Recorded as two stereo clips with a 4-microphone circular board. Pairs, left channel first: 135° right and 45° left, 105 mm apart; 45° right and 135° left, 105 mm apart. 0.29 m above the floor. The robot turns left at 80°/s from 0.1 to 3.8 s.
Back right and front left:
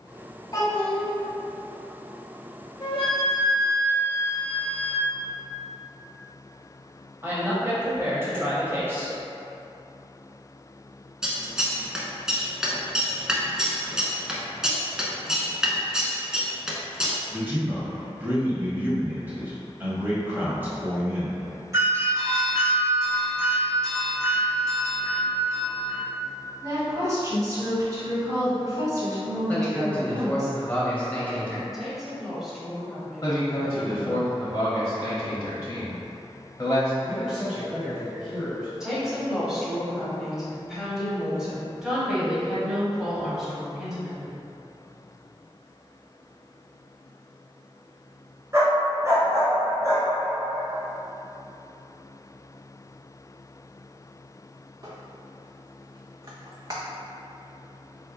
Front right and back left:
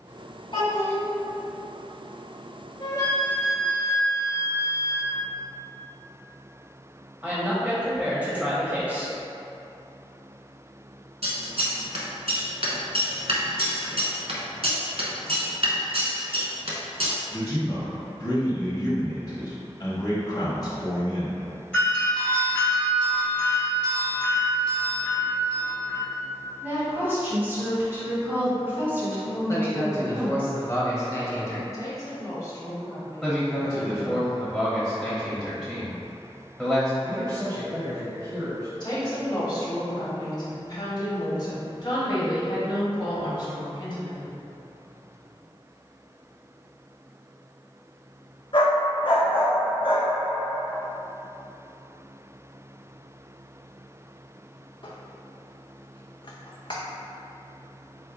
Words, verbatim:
I am not yet prepared to try the case. The tuba, brilliantly illuminated, and great crowds pouring in. That question served to recall the professors for a moment. Let me cut to the fourth of August, nineteen thirteen. Dates have lost all about me. Let me cut to the fourth of August, nineteen thirteen. The last. You have such a flair for your hearers. Takes have lost all about Meter. Pounding water. John Bailey had known Paul Armstrong intimately.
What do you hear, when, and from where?
0.5 s a child speaking: 80° right, 1.3 m; by 1.1 s 120° right, 1.3 m
2.8 s a flute: 90° right, 0.9 m; by 5.1 s 170° right, 0.9 m
7.2 s a woman speaking: 80° left, 1.4 m
11.2 s scissors: 130° left, 0.8 m
17.3 s a man speaking: 15° right, 1.3 m
21.7 s a doorbell: 25° left, 1.9 m
26.6 s a woman speaking: 75° left, 1.9 m
29.5 s a man speaking: 70° right, 1.2 m
31.7 s a woman speaking: 40° right, 1.2 m
33.2 s a man speaking: 140° right, 1.0 m
37.0 s a man speaking: 125° left, 1.5 m
38.8 s a woman speaking: 40° right, 1.7 m
41.8 s a woman speaking: 35° right, 1.4 m
48.5 s a dog barking: 15° right, 1.3 m
54.8 s a squeak: 5° right, 0.9 m